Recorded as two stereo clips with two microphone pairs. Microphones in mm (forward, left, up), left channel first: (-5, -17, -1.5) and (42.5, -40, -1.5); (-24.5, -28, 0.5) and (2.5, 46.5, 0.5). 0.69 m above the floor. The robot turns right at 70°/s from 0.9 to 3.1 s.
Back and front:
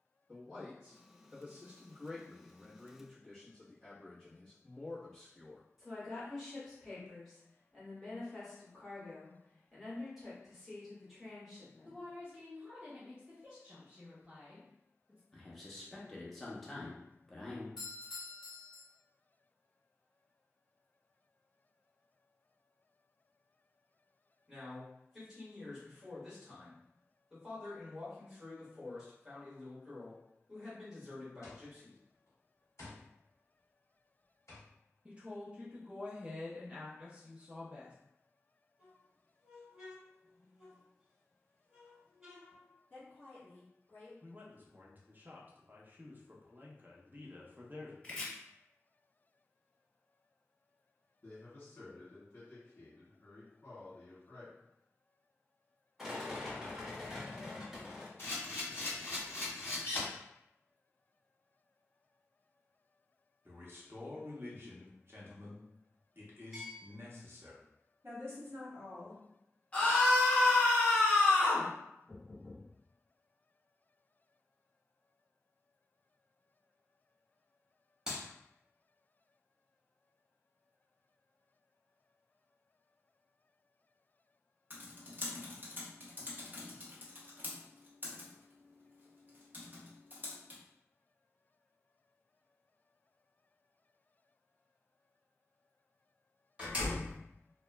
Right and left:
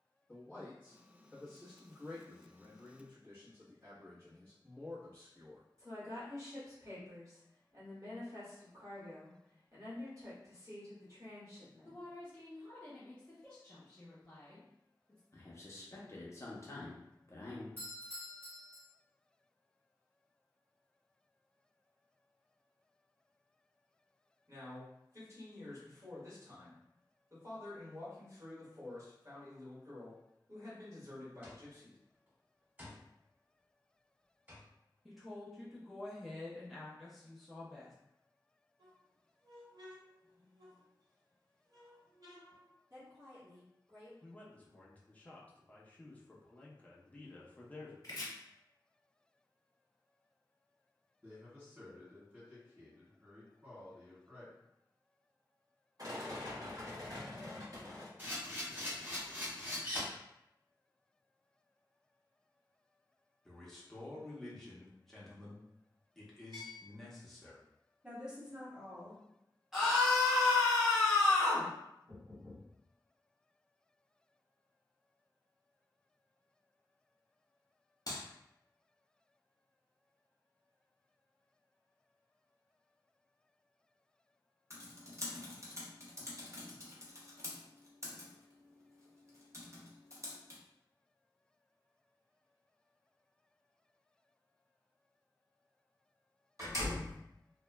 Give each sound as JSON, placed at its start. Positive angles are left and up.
{"t": 0.3, "sound": "a man speaking", "azimuth_deg": -80, "distance_m": 0.9}
{"t": 5.8, "sound": "a woman speaking", "azimuth_deg": 55, "distance_m": 1.4}
{"t": 11.8, "sound": "a woman speaking", "azimuth_deg": -60, "distance_m": 0.7}
{"t": 15.3, "sound": "a man speaking", "azimuth_deg": -120, "distance_m": 0.7}
{"t": 17.8, "sound": "a doorbell", "azimuth_deg": 35, "distance_m": 1.9}
{"t": 24.5, "sound": "a man speaking", "azimuth_deg": 50, "distance_m": 1.4}
{"t": 31.4, "sound": "an alarm clock", "azimuth_deg": 140, "distance_m": 1.1}
{"t": 35.0, "sound": "a woman speaking", "azimuth_deg": -20, "distance_m": 0.5}
{"t": 38.8, "sound": "a squeak", "azimuth_deg": 50, "distance_m": 1.4}
{"t": 42.9, "sound": "a woman speaking", "azimuth_deg": 110, "distance_m": 0.9}
{"t": 44.2, "sound": "a man speaking", "azimuth_deg": -45, "distance_m": 0.6}
{"t": 48.0, "sound": "chopping", "azimuth_deg": -140, "distance_m": 0.9}
{"t": 51.2, "sound": "a man speaking", "azimuth_deg": 130, "distance_m": 1.6}
{"t": 56.0, "sound": "a rattle", "azimuth_deg": 55, "distance_m": 1.7}
{"t": 58.2, "sound": "a camera shutter", "azimuth_deg": 130, "distance_m": 1.4}
{"t": 63.5, "sound": "a man speaking", "azimuth_deg": -25, "distance_m": 0.7}
{"t": 66.5, "sound": "a bell", "azimuth_deg": 50, "distance_m": 0.5}
{"t": 68.0, "sound": "a woman speaking", "azimuth_deg": -5, "distance_m": 1.1}
{"t": 69.7, "sound": "a scream", "azimuth_deg": 150, "distance_m": 0.9}
{"t": 72.1, "sound": "knocking", "azimuth_deg": 50, "distance_m": 1.4}
{"t": 78.1, "sound": "a clap", "azimuth_deg": -105, "distance_m": 0.8}
{"t": 84.7, "sound": "typing on a keyboard", "azimuth_deg": 20, "distance_m": 0.6}
{"t": 96.6, "sound": "a door slam", "azimuth_deg": 35, "distance_m": 1.1}